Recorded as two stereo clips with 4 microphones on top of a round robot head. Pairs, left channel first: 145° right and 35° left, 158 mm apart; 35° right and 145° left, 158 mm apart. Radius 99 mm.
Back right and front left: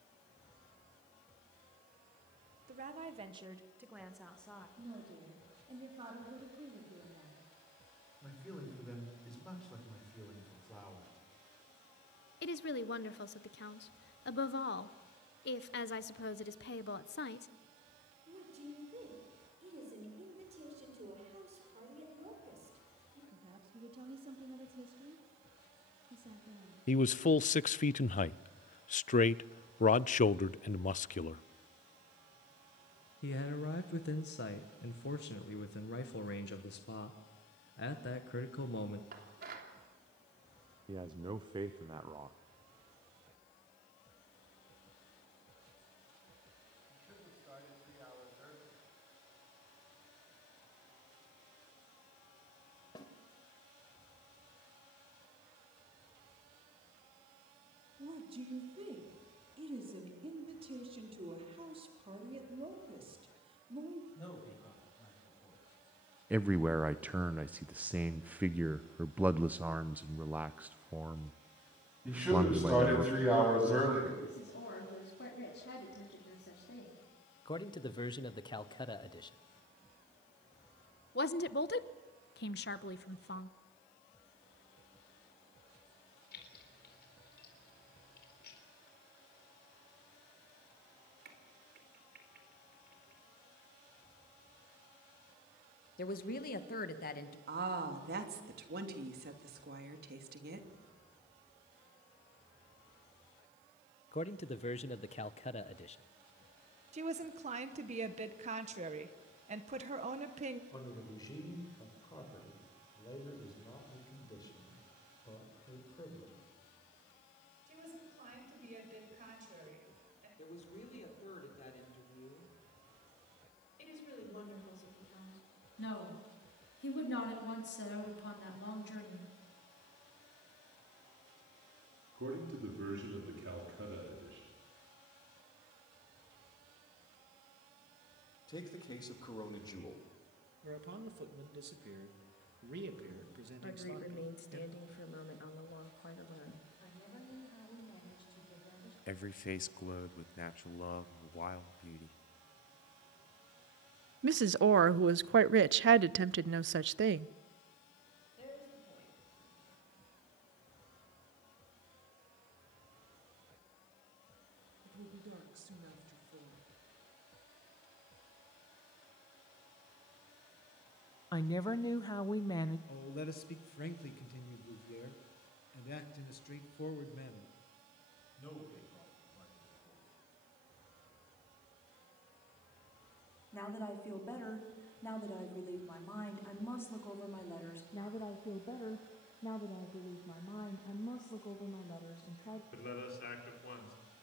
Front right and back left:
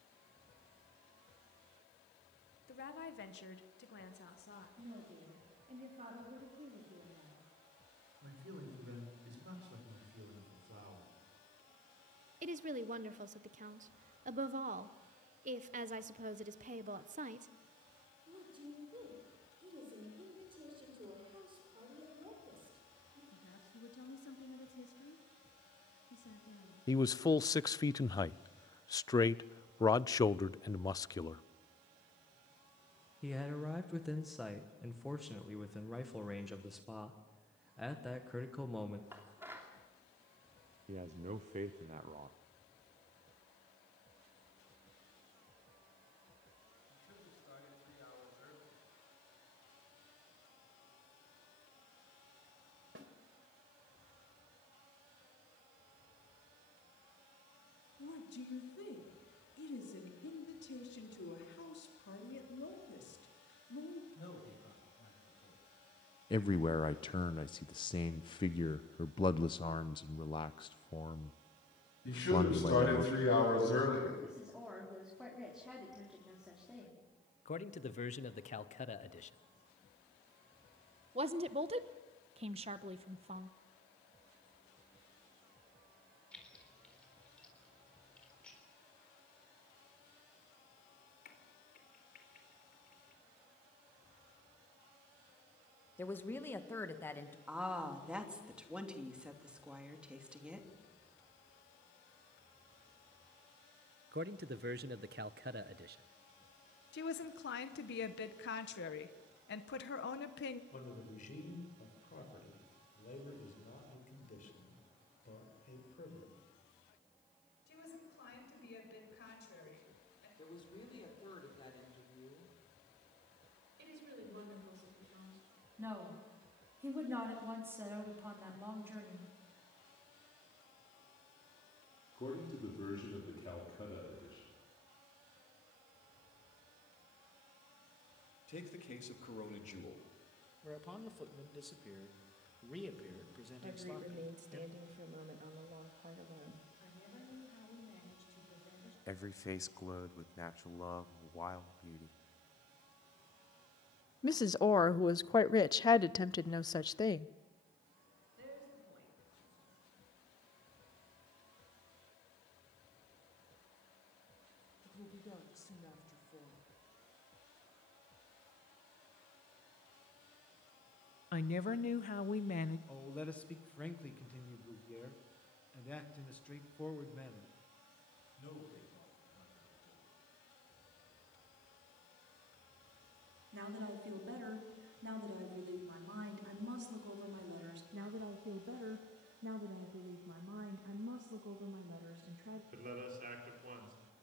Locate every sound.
2.7 s a woman speaking: straight ahead, 1.9 m; by 4.7 s 65° right, 3 m
4.8 s a woman speaking: 95° left, 4 m
8.2 s a man speaking: 125° left, 6.5 m
12.4 s a woman speaking: 170° right, 1.0 m
18.3 s a woman speaking: 85° left, 6 m
23.3 s a woman speaking: 25° right, 2.5 m
26.9 s a man speaking: 105° right, 0.6 m
33.2 s a man speaking: 125° right, 1.4 m
39.1 s dishes clattering: 70° left, 3 m
40.9 s a man speaking: 100° left, 0.8 m
46.9 s a man speaking: 45° right, 8.5 m
53.0 s a snare drum: 150° left, 2.5 m
58.0 s a woman speaking: 25° right, 3.5 m
64.2 s a man speaking: 75° right, 7.5 m
66.3 s a man speaking: 35° right, 0.5 m
72.0 s a man speaking: 50° right, 9 m
74.2 s a woman speaking: 125° right, 4 m
77.5 s a man speaking: 80° right, 1.1 m
81.2 s a woman speaking: 165° right, 0.9 m
86.3 s keys jangling: 115° right, 4 m
91.2 s a crack: 5° left, 4 m
96.0 s a woman speaking: 110° right, 1.9 m
97.5 s a woman speaking: 60° left, 3 m
104.1 s a man speaking: 165° left, 0.8 m
106.9 s a woman speaking: 15° right, 1.3 m
110.7 s a man speaking: 80° right, 5.5 m
117.7 s a woman speaking: 10° right, 8.5 m
120.4 s a woman speaking: 95° right, 5 m
123.8 s a woman speaking: 165° left, 9.5 m
125.8 s a woman speaking: 135° right, 4.5 m
132.2 s a man speaking: 30° left, 4 m
138.5 s a man speaking: 80° right, 3.5 m
140.6 s a man speaking: 55° left, 2.5 m
143.6 s a woman speaking: 165° right, 2 m
146.8 s a woman speaking: 85° right, 8 m
149.1 s a man speaking: 105° right, 0.9 m
154.2 s a woman speaking: 35° left, 0.5 m
158.4 s a woman speaking: 160° left, 8 m
164.8 s a woman speaking: 35° left, 2.5 m
171.3 s a woman speaking: 80° right, 0.8 m
172.9 s a man speaking: 115° right, 1.7 m
178.4 s a man speaking: 65° right, 9.5 m
183.5 s a woman speaking: 140° left, 4.5 m
187.9 s a woman speaking: 150° left, 2.5 m
192.7 s a man speaking: 175° right, 5 m